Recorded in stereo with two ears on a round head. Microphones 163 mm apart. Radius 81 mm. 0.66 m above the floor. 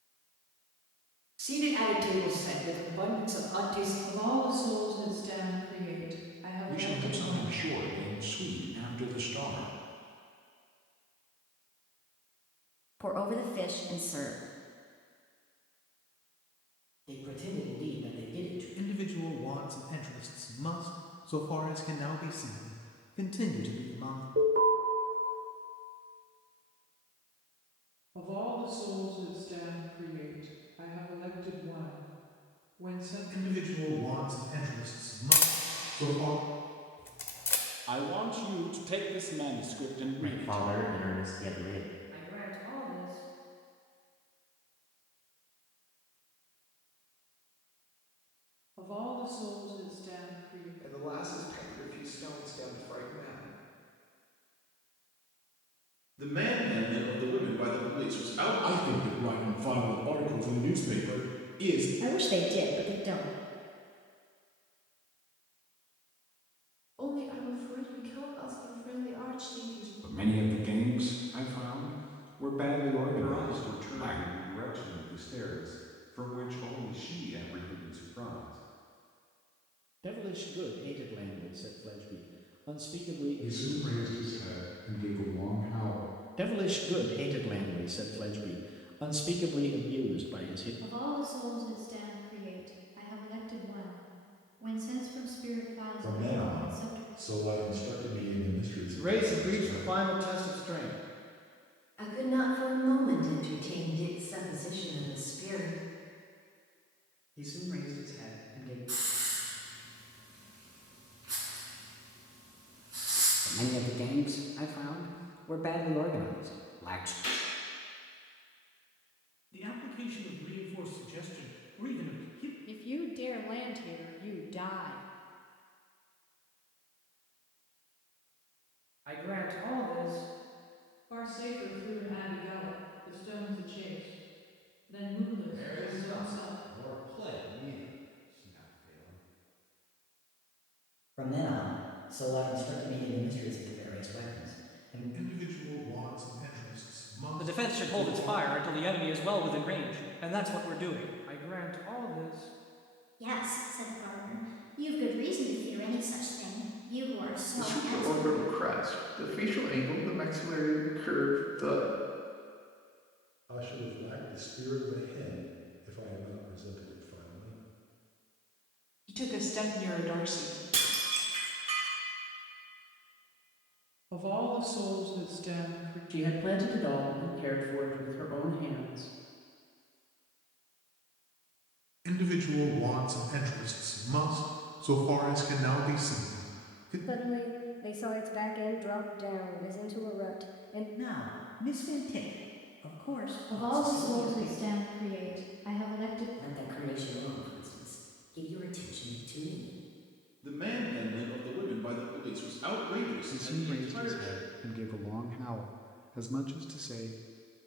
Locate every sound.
1.4 s a man speaking: 60° right (ahead or behind), 1.5 m
4.0 s a woman speaking: 55° right (ahead or behind), 1.7 m
6.7 s a man speaking: 55° right (ahead or behind), 1.2 m
13.0 s a woman speaking: 10° left (ahead or behind), 0.6 m
17.1 s a man speaking: 5° left (ahead or behind), 1.9 m
18.8 s a man speaking: 30° left (ahead or behind), 0.6 m
24.4 s an alarm: 65° right (ahead or behind), 1.6 m
28.1 s a woman speaking: 50° right (ahead or behind), 1.1 m
33.3 s a man speaking: 65° right (ahead or behind), 2.5 m
35.3 s a camera shutter: 15° left (ahead or behind), 0.6 m
37.9 s a man speaking: 30° right (ahead or behind), 0.7 m
40.2 s a man speaking: 15° left (ahead or behind), 0.7 m
42.1 s a man speaking: 60° right (ahead or behind), 2 m
48.8 s a woman speaking: 15° right (ahead or behind), 1.3 m
50.8 s a woman speaking: 25° left (ahead or behind), 1.9 m
56.2 s a man speaking: 60° right (ahead or behind), 2.5 m
58.6 s a man speaking: 30° right (ahead or behind), 1.0 m
62.0 s a woman speaking: 30° right (ahead or behind), 0.9 m
67.0 s a woman speaking: 5° right (ahead or behind), 2 m
70.0 s a man speaking: 10° right (ahead or behind), 1.3 m
73.2 s a man speaking: centre (ahead or behind), 1.1 m
80.0 s a man speaking: 25° right (ahead or behind), 0.6 m
83.4 s a man speaking: 30° left (ahead or behind), 1.5 m
86.4 s a man speaking: 5° right (ahead or behind), 0.8 m
90.8 s a woman speaking: 45° right (ahead or behind), 1.4 m
96.0 s a man speaking: 50° right (ahead or behind), 2.0 m
99.0 s a man speaking: 10° right (ahead or behind), 0.9 m
102.0 s a woman speaking: 15° left (ahead or behind), 3 m
107.4 s a man speaking: 5° right (ahead or behind), 2.5 m
108.9 s a hiss: 20° right (ahead or behind), 2.5 m
113.5 s a man speaking: 15° left (ahead or behind), 0.8 m
117.2 s a gunshot: 40° left (ahead or behind), 2.5 m
119.5 s a man speaking: 35° left (ahead or behind), 1.2 m
122.7 s a woman speaking: 30° left (ahead or behind), 0.5 m
129.1 s a man speaking: 40° right (ahead or behind), 1.2 m
131.1 s a woman speaking: 65° left (ahead or behind), 2 m
135.5 s a man speaking: 65° right (ahead or behind), 2 m
141.2 s a man speaking: 45° left (ahead or behind), 2.5 m
145.1 s a man speaking: 40° right (ahead or behind), 2.5 m
147.4 s a man speaking: 5° left (ahead or behind), 0.7 m
151.3 s a man speaking: 5° left (ahead or behind), 0.7 m
153.2 s a woman speaking: 45° right (ahead or behind), 1.6 m
157.6 s a man speaking: centre (ahead or behind), 1.3 m
163.5 s a man speaking: 70° right (ahead or behind), 1.9 m
169.1 s a woman speaking: 5° left (ahead or behind), 1.2 m
170.7 s dishes clattering: 35° right (ahead or behind), 1.0 m
174.1 s a woman speaking: 45° right (ahead or behind), 0.9 m
176.1 s a woman speaking: 25° left (ahead or behind), 1.2 m
182.1 s a man speaking: 60° right (ahead or behind), 0.9 m
187.1 s a woman speaking: 25° left (ahead or behind), 0.6 m
190.9 s a man speaking: 50° left (ahead or behind), 0.7 m
193.5 s a woman speaking: 15° right (ahead or behind), 1.1 m
196.4 s a woman speaking: 55° left (ahead or behind), 2.5 m
200.4 s a man speaking: 25° right (ahead or behind), 1.1 m
203.3 s a man speaking: 5° right (ahead or behind), 0.5 m